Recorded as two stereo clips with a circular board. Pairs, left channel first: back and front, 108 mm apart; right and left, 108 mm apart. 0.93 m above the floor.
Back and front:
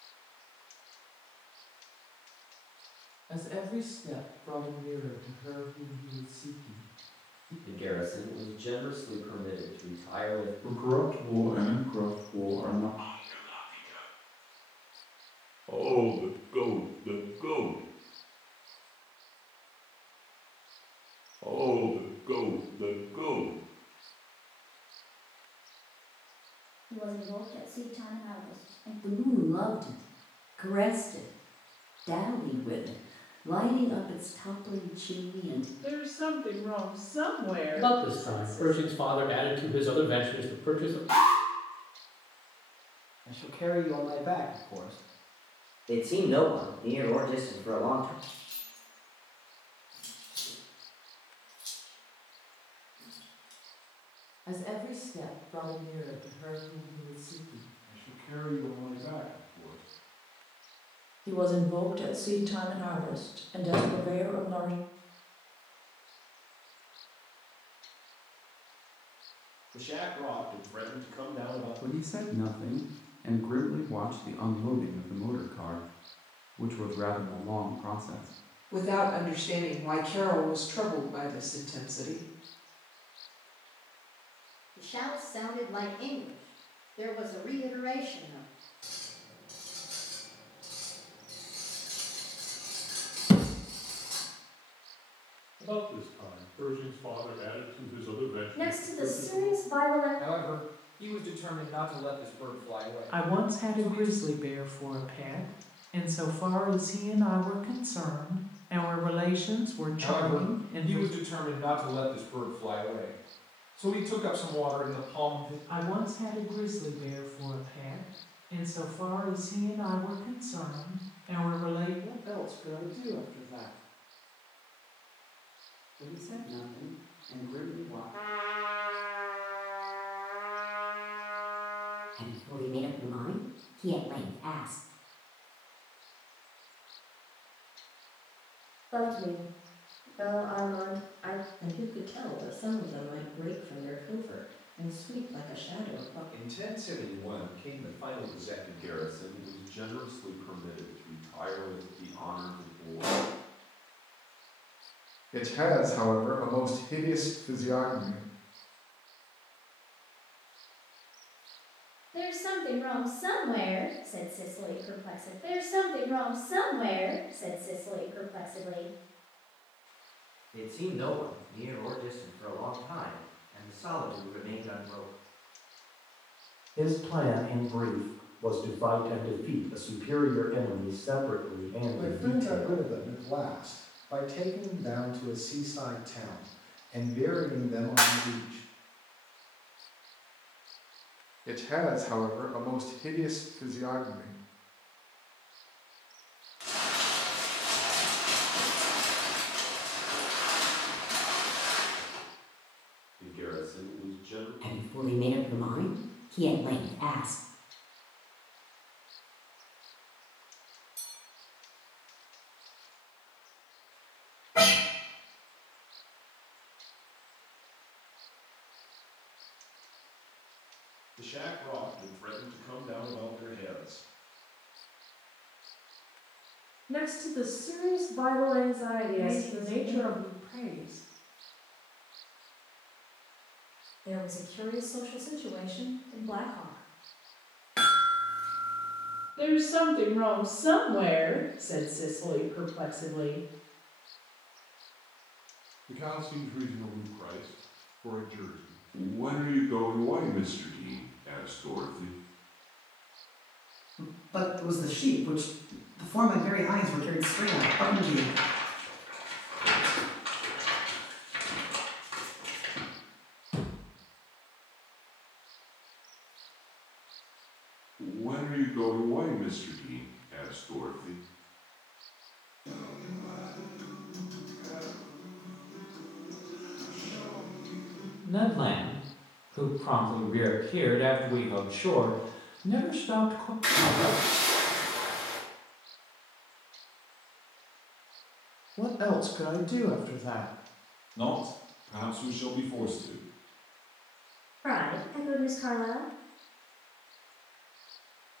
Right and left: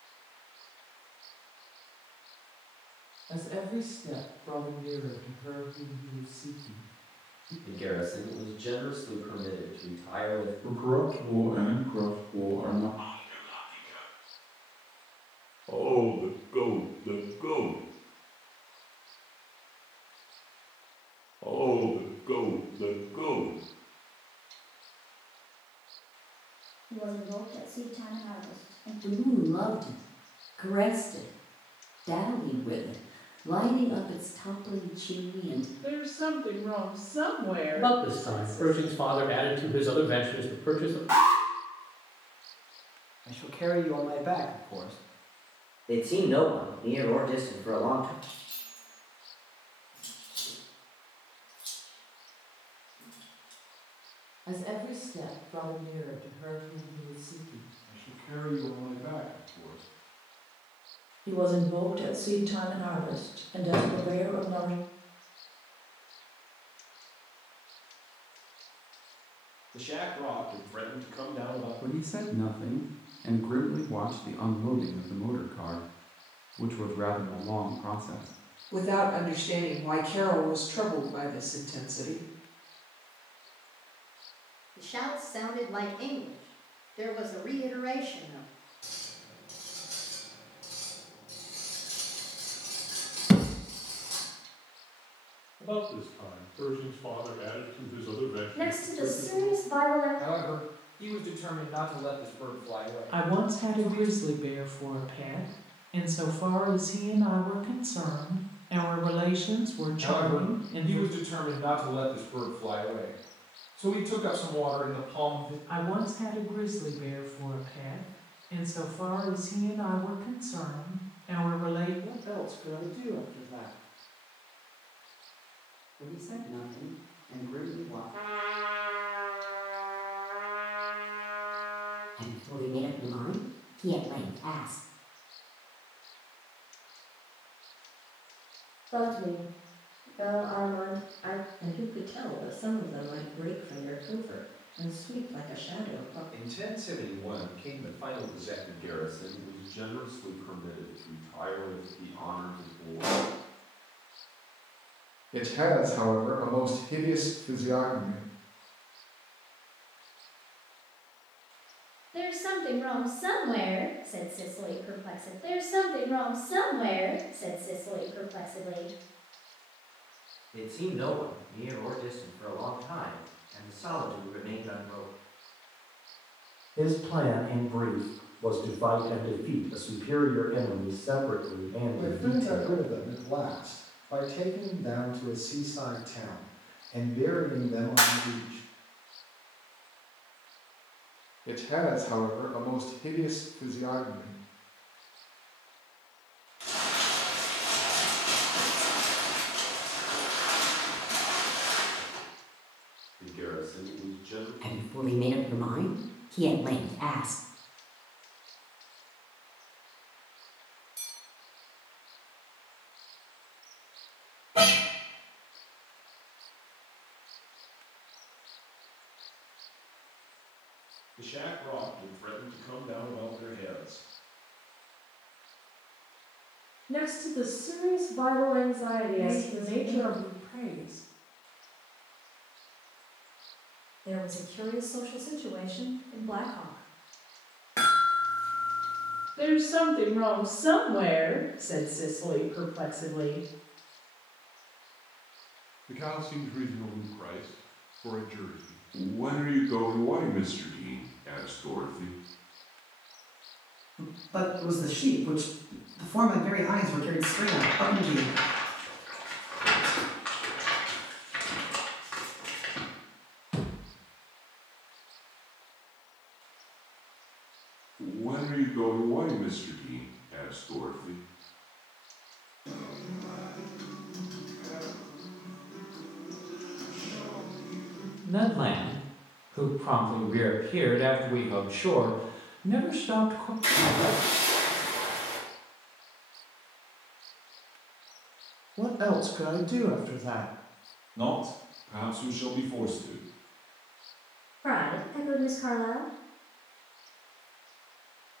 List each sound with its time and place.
3.3 s a woman speaking: 80° left, 1.2 m; by 7.5 s 130° right, 1.5 m
7.6 s a man speaking: 175° left, 1.7 m
10.6 s a man speaking: 110° left, 1.1 m
13.0 s whispering: 125° right, 1.4 m
15.7 s a man speaking: 75° right, 0.6 m
21.4 s a man speaking: 50° right, 0.6 m
26.9 s a woman speaking: 105° right, 1.8 m
29.0 s a woman speaking: 125° right, 0.8 m
35.8 s a woman speaking: 80° left, 0.7 m
37.8 s a man speaking: 155° right, 0.7 m
41.1 s an alarm: 160° left, 1.0 m
43.3 s a man speaking: straight behind, 0.6 m
45.9 s a man speaking: 160° right, 1.8 m
48.2 s keys jangling: 130° right, 0.8 m
54.5 s a woman speaking: 120° left, 0.6 m
57.9 s a man speaking: 165° left, 1.6 m
61.3 s a woman speaking: 90° left, 0.9 m
63.7 s a thud: 45° right, 0.7 m
69.7 s a man speaking: 15° left, 0.8 m
71.8 s a man speaking: 140° right, 0.5 m
78.7 s a woman speaking: 100° right, 1.7 m
84.8 s a woman speaking: straight behind, 1.0 m
88.8 s a clink: 100° right, 1.5 m
93.3 s a thud: 175° right, 2.0 m
95.6 s a man speaking: 40° right, 1.0 m
98.5 s a woman speaking: 170° right, 1.6 m
100.2 s a man speaking: 150° right, 1.3 m
103.1 s a woman speaking: 70° left, 0.5 m
110.0 s a man speaking: 100° left, 1.5 m
115.7 s a woman speaking: 15° right, 1.3 m
122.0 s a woman speaking: 135° left, 1.0 m
126.0 s a man speaking: 175° right, 1.6 m
128.1 s a trumpet: 115° left, 0.5 m
132.2 s a woman speaking: 95° right, 0.6 m
138.9 s a woman speaking: 90° right, 1.6 m
141.6 s a woman speaking: 140° left, 1.5 m
146.3 s a man speaking: 170° left, 1.5 m
148.7 s a man speaking: 110° right, 1.1 m
153.0 s a pop: 165° left, 1.6 m
155.3 s a man speaking: 120° left, 0.8 m
162.1 s a woman speaking: 165° left, 0.8 m
165.4 s a woman speaking: 65° right, 1.5 m
170.5 s a man speaking: 175° left, 1.9 m
176.8 s a man speaking: 125° right, 1.4 m
182.0 s a man speaking: 95° right, 1.7 m
188.0 s a clap: 105° right, 1.1 m
191.5 s a man speaking: 85° right, 0.6 m
196.6 s crumpling: 85° right, 1.1 m
203.2 s a man speaking: 165° left, 1.6 m
204.6 s a woman speaking: 175° right, 0.7 m
211.0 s a bell: 175° right, 1.9 m
214.6 s a guitar: 120° left, 1.3 m
221.2 s a man speaking: 90° right, 1.7 m
226.9 s a woman speaking: 90° right, 1.9 m
229.2 s a woman speaking: 120° right, 0.7 m
234.1 s a woman speaking: 135° left, 1.0 m
237.8 s a chime: 105° right, 0.7 m
239.4 s a woman speaking: 160° left, 1.3 m
245.9 s a man speaking: 10° right, 0.6 m
248.9 s a man speaking: 5° left, 0.6 m
254.0 s a man speaking: 150° left, 1.1 m
257.2 s a rattle: 15° right, 0.9 m
263.5 s a thud: 175° right, 2.0 m
268.0 s a man speaking: 110° right, 1.8 m
272.6 s a guitar: 175° left, 1.2 m
278.2 s a man speaking: 150° left, 0.8 m
283.6 s a splash: 85° right, 1.7 m
288.8 s a woman speaking: 135° left, 0.6 m
291.2 s a man speaking: 145° left, 1.0 m
294.6 s a woman speaking: 100° right, 1.8 m